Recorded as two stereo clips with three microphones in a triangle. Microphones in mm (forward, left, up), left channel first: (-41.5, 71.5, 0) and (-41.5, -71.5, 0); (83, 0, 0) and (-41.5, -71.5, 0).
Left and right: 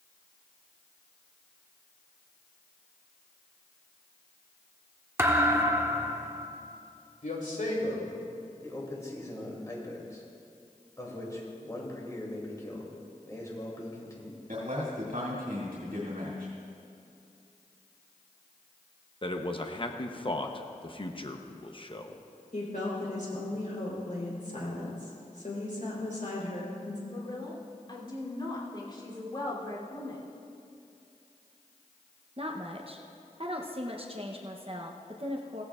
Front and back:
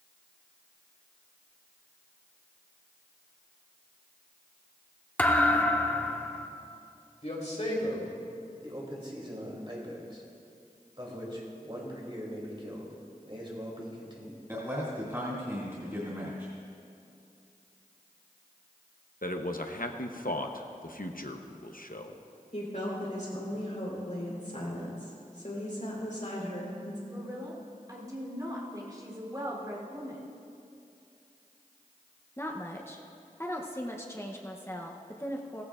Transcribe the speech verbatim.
The Otsego. The open season on ibex, of which one per year may be killed, may as well be continued. At last the time came to begin the match. That it was a happy thought, the future will show. He felt that his only hope lay in silence, so he sat beside her. Marilla, I do not think she's a well-bred woman. Not much. I don't see much change myself, but then of course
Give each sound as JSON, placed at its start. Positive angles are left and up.
{"t": 5.2, "sound": "a thud", "azimuth_deg": -35, "distance_m": 0.8}
{"t": 7.2, "sound": "a man speaking", "azimuth_deg": 70, "distance_m": 2.5}
{"t": 8.6, "sound": "a man speaking", "azimuth_deg": 155, "distance_m": 2.5}
{"t": 14.5, "sound": "a man speaking", "azimuth_deg": -80, "distance_m": 2.5}
{"t": 19.2, "sound": "a man speaking", "azimuth_deg": 40, "distance_m": 0.8}
{"t": 22.5, "sound": "a woman speaking", "azimuth_deg": 60, "distance_m": 3.5}
{"t": 27.1, "sound": "a woman speaking", "azimuth_deg": 145, "distance_m": 3.0}
{"t": 32.4, "sound": "a woman speaking", "azimuth_deg": -45, "distance_m": 0.8}